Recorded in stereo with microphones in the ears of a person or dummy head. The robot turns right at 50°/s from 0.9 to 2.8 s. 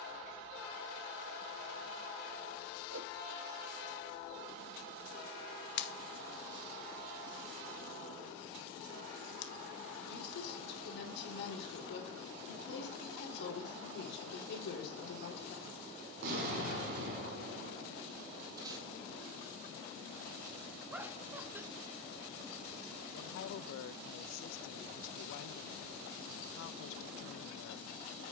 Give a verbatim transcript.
This document management work replaced the pencil with reach of the fingers of the multiplier. The Heidelberg has since developed a widely accomplished training method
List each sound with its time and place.
2.9 s a whoosh: 75° right (ahead or behind), 0.7 m
5.8 s a pop: 65° left (ahead or behind), 1.3 m
10.1 s a woman speaking: 65° left (ahead or behind), 3 m
16.2 s an explosion: 55° right (ahead or behind), 2 m
18.6 s tape being pulled: 25° right (ahead or behind), 1.6 m
20.9 s laughter: 10° right (ahead or behind), 0.8 m
23.1 s a woman speaking: 65° left (ahead or behind), 0.7 m